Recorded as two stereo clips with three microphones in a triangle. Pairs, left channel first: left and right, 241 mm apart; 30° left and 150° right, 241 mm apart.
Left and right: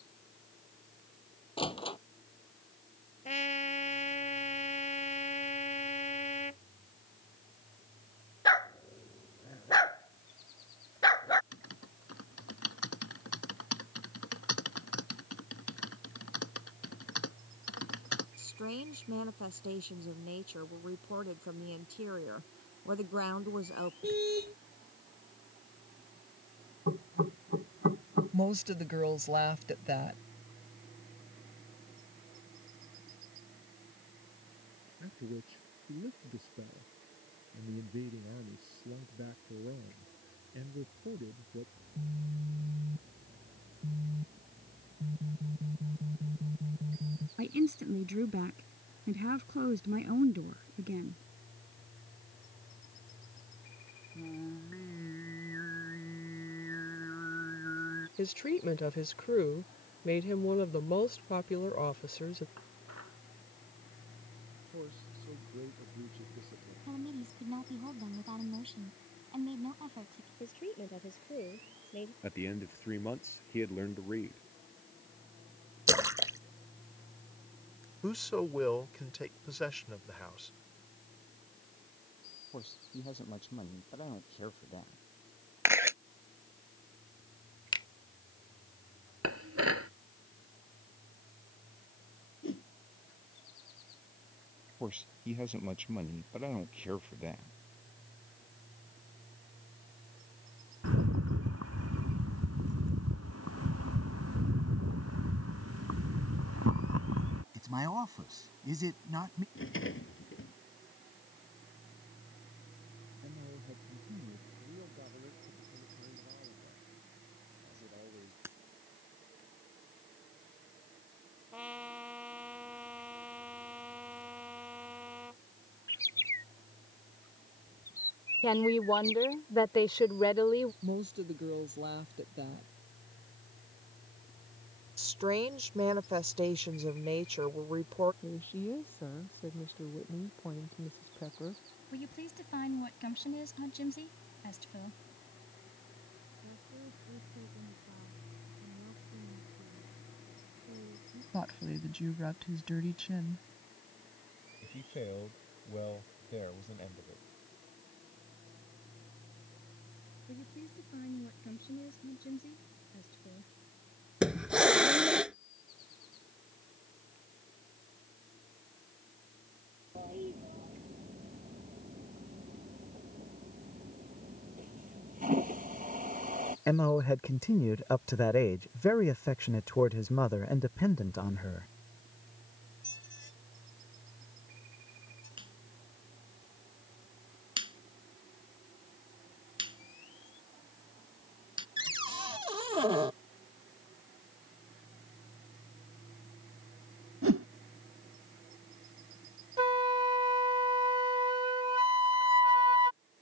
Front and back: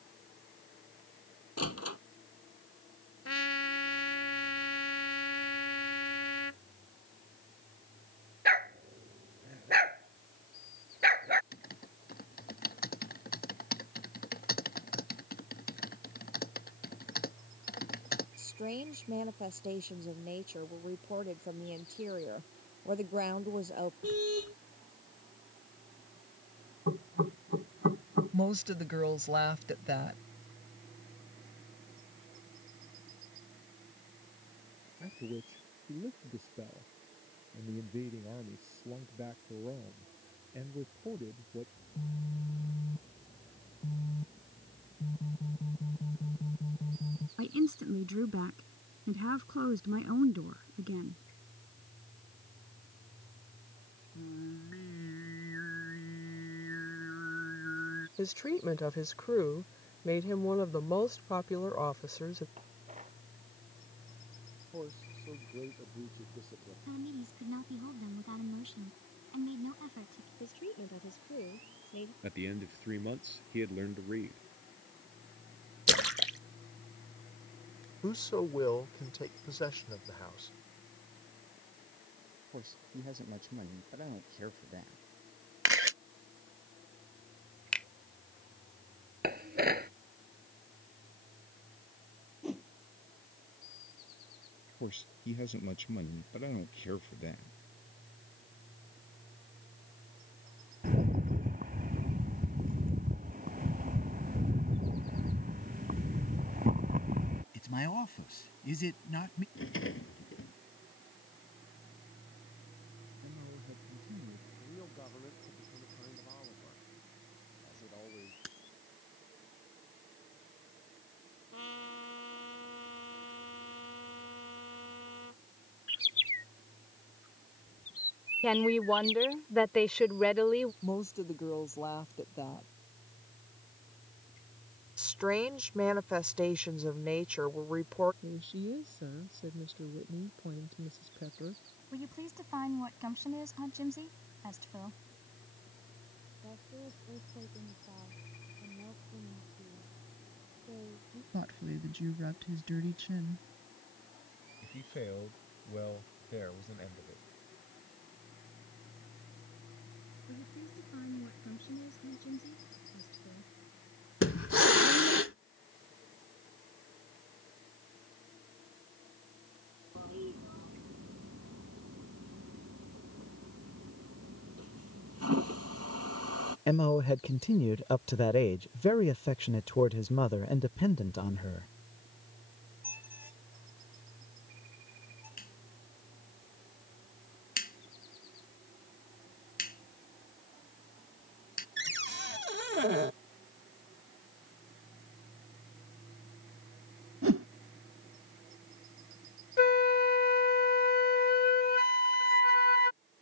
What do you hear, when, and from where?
1.6 s a door slam: 20° left
3.2 s a trumpet: 30° left
8.4 s a dog barking: 165° left
11.5 s writing: 80° left
18.4 s a woman speaking: 95° right
24.0 s a car horn: 140° right
26.9 s knocking: 120° right
28.3 s a woman speaking: 130° right
35.0 s a man speaking: 70° right
41.8 s a phone buzzing: 40° right
47.4 s a woman speaking: 135° right
54.1 s singing: 10° left
58.2 s a woman speaking: 95° left
62.6 s dishes clattering: 90° right
64.7 s a man speaking: 75° right
66.9 s a woman speaking: 155° right
70.4 s a woman speaking: 35° left
72.2 s a man speaking: 170° left
75.9 s a splash: 170° right
78.0 s a man speaking: straight ahead
82.5 s a man speaking: 155° left
85.7 s a camera shutter: 170° right
87.7 s a finger snap: 105° left
89.2 s dishes clattering: 100° right
92.4 s a whoosh: 120° left
94.8 s a man speaking: 5° right
100.8 s a rattle: 95° right
107.5 s a man speaking: 15° right
109.5 s a rattle: 60° left
113.2 s a man speaking: 135° right
114.6 s a man speaking: 45° right
118.4 s keys jangling: 170° right
121.5 s a trumpet: 175° right
125.9 s a bird: 15° left
128.4 s a woman speaking: 110° left
130.8 s a woman speaking: 50° right
135.0 s a woman speaking: 70° right
138.2 s a woman speaking: 170° left
141.9 s a woman speaking: 135° left
146.4 s a woman speaking: 75° right
151.3 s a woman speaking: 175° right
154.6 s a man speaking: 45° left
160.3 s a woman speaking: 40° left
164.2 s a hiss: 5° right
169.9 s a toilet flushing: 145° right
176.7 s a man speaking: 30° left
182.8 s a squeak: 130° left
185.4 s a clap: 20° right
191.8 s a cupboard door: 155° right
197.2 s a whoosh: 120° right
199.6 s a flute: 25° right